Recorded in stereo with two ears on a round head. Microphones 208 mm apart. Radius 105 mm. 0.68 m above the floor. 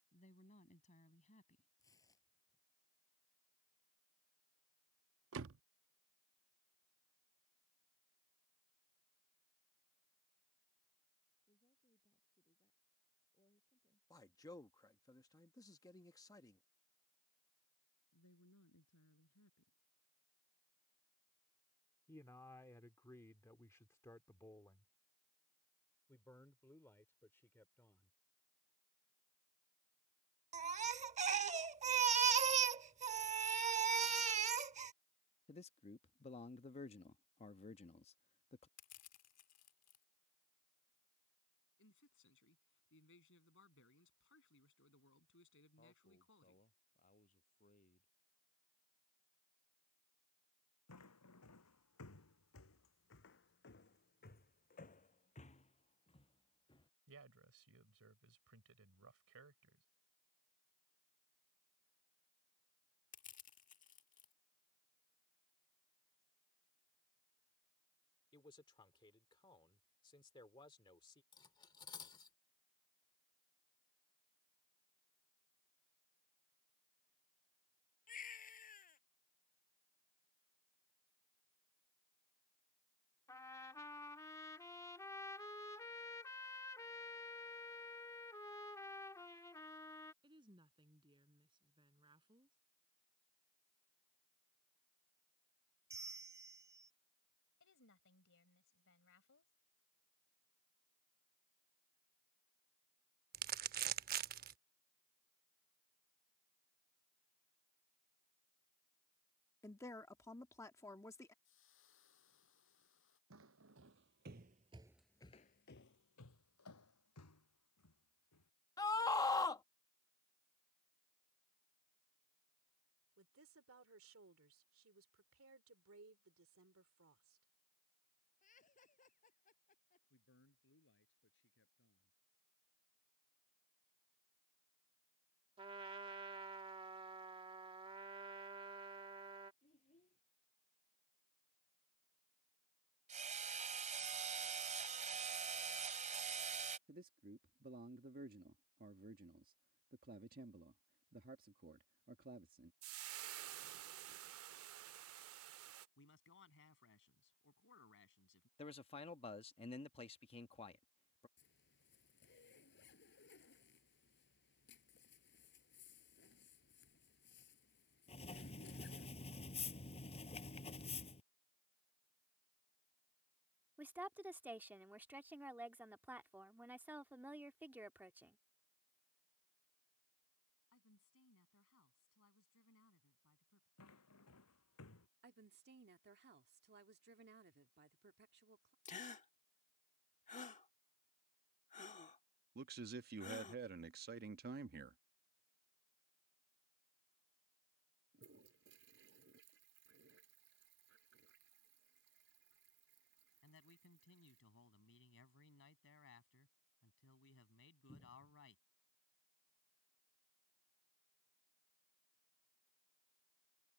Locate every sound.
0.1 s a woman speaking: 30° left (ahead or behind)
1.8 s tearing paper: 15° left (ahead or behind)
5.3 s a door slam: 60° right (ahead or behind)
11.5 s a woman speaking: 20° left (ahead or behind)
14.1 s a man speaking: 15° left (ahead or behind)
18.1 s a woman speaking: 70° left (ahead or behind)
22.1 s a man speaking: 15° left (ahead or behind)
26.1 s a man speaking: 10° left (ahead or behind)
30.5 s a baby crying: 30° right (ahead or behind)
35.5 s a man speaking: 25° left (ahead or behind)
38.8 s crushing: 75° left (ahead or behind)
41.8 s a man speaking: 55° left (ahead or behind)
45.8 s a man speaking: 35° left (ahead or behind)
50.9 s footsteps: 75° left (ahead or behind); by 56.9 s 20° left (ahead or behind)
57.1 s a man speaking: 70° right (ahead or behind)
63.1 s crushing: 35° left (ahead or behind)
68.3 s a man speaking: 20° left (ahead or behind)
71.3 s cutlery clinking: 20° left (ahead or behind)
78.1 s a baby crying: 40° left (ahead or behind)
83.3 s a trumpet: 15° left (ahead or behind)
90.2 s a woman speaking: 20° right (ahead or behind)
95.9 s a bell: 10° right (ahead or behind)
97.6 s a woman speaking: 55° left (ahead or behind)
103.3 s crumpling: 40° right (ahead or behind)
109.6 s a woman speaking: 15° left (ahead or behind)
111.4 s frying: 60° left (ahead or behind)
113.3 s footsteps: 60° right (ahead or behind); by 118.5 s 80° left
118.8 s a scream: 15° left (ahead or behind)
123.2 s a woman speaking: 60° right (ahead or behind)
128.4 s laughter: 35° left (ahead or behind)
130.1 s a man speaking: 60° left (ahead or behind)
135.6 s a trumpet: 20° right (ahead or behind)
139.6 s a child speaking: 30° left (ahead or behind)
143.1 s hammering: 35° right (ahead or behind)
146.9 s a man speaking: 40° right (ahead or behind)
152.8 s frying: 60° right (ahead or behind)
156.0 s a man speaking: 60° left (ahead or behind)
158.6 s a man speaking: 25° left (ahead or behind)
161.4 s a zipper: 50° left (ahead or behind)
168.1 s writing: 25° left (ahead or behind)
173.8 s a woman speaking: 10° right (ahead or behind)
180.7 s a woman speaking: 70° left (ahead or behind)
183.8 s footsteps: 75° left (ahead or behind); by 185.1 s 70° left (ahead or behind)
185.2 s a woman speaking: 50° right (ahead or behind)
188.8 s a gasp: 35° left (ahead or behind)
192.6 s a man speaking: 45° right (ahead or behind)
198.1 s a toilet flushing: 50° right (ahead or behind)
203.4 s a man speaking: 60° left (ahead or behind)
207.9 s a cupboard door: 15° left (ahead or behind)